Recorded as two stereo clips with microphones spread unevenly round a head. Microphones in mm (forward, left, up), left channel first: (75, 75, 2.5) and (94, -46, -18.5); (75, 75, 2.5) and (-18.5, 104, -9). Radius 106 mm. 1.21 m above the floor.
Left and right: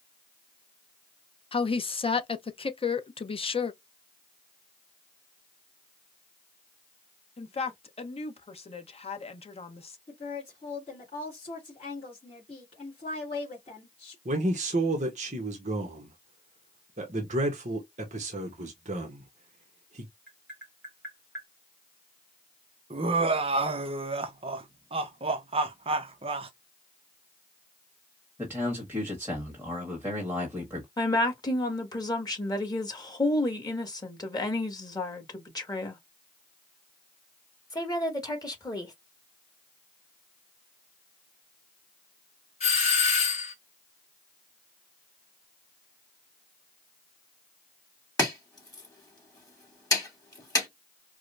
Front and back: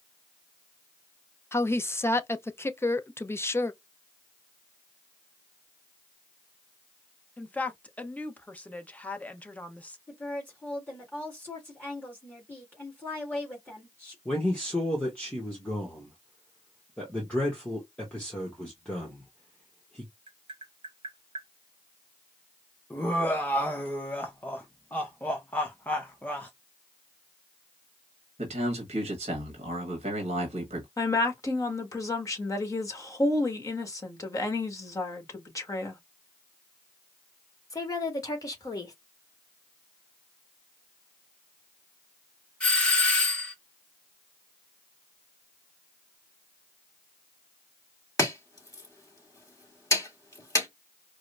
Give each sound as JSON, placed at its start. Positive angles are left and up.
{"t": 1.5, "sound": "a woman speaking", "azimuth_deg": 50, "distance_m": 0.7}
{"t": 7.4, "sound": "a woman speaking", "azimuth_deg": 60, "distance_m": 1.0}
{"t": 10.1, "sound": "a woman speaking", "azimuth_deg": 60, "distance_m": 1.9}
{"t": 14.2, "sound": "a man speaking", "azimuth_deg": -105, "distance_m": 0.8}
{"t": 20.3, "sound": "tapping", "azimuth_deg": -170, "distance_m": 1.5}
{"t": 22.9, "sound": "laughter", "azimuth_deg": -100, "distance_m": 0.6}
{"t": 28.4, "sound": "a man speaking", "azimuth_deg": -160, "distance_m": 1.4}
{"t": 31.0, "sound": "a woman speaking", "azimuth_deg": 40, "distance_m": 1.6}
{"t": 37.7, "sound": "a woman speaking", "azimuth_deg": 35, "distance_m": 1.4}
{"t": 42.6, "sound": "a doorbell", "azimuth_deg": 65, "distance_m": 2.0}
{"t": 48.2, "sound": "chopping", "azimuth_deg": 40, "distance_m": 2.5}